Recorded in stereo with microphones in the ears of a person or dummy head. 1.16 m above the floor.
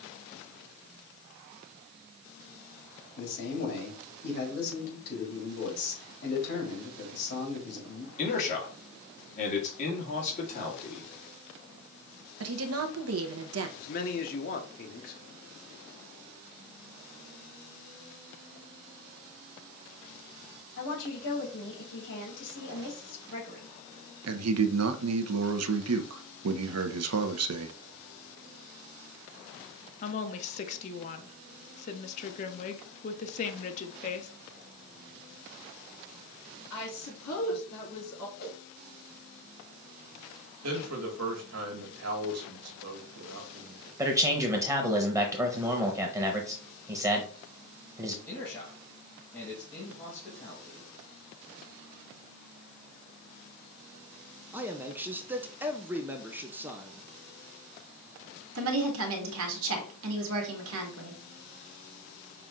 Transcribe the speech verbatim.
In the same way, he had listened to the human voice and determined that the song of his own Inertia, and its inhospitality. But he did not believe in a death. As many as you want, Phoenix. I want you to go with me, if you can, to see a Missus Gregory. And he did not need Laura's rebuke when he heard his father say, I'm only sixty-one, said Mister Grimwig, with the same rigid face. I suppose that was all. Then for the first time, the talisman spoke without him. Better change your metabolism back to Earth normal, Captain Everts, he said. And his inner shock, and its inhospitality. I am anxious that every member should sign. Somebody had come in to cash a check, and he was working mechanically.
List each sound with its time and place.
3.2 s a man speaking: 60° left (ahead or behind), 3 m
8.2 s a man speaking: 40° left (ahead or behind), 2.0 m
12.4 s a woman speaking: 70° right (ahead or behind), 0.8 m
13.8 s a man speaking: 45° left (ahead or behind), 0.8 m
20.8 s a woman speaking: 65° left (ahead or behind), 2.5 m
24.3 s a man speaking: 75° right (ahead or behind), 0.7 m
30.0 s a woman speaking: 35° left (ahead or behind), 0.5 m
36.7 s a woman speaking: 70° left (ahead or behind), 3.5 m
38.4 s a whoosh: 45° left (ahead or behind), 1.8 m
40.6 s a man speaking: 75° right (ahead or behind), 1.6 m
44.0 s a man speaking: 15° right (ahead or behind), 1.0 m
48.3 s a man speaking: 15° left (ahead or behind), 1.8 m
54.5 s a man speaking: 10° right (ahead or behind), 0.5 m
58.5 s a woman speaking: 70° right (ahead or behind), 1.7 m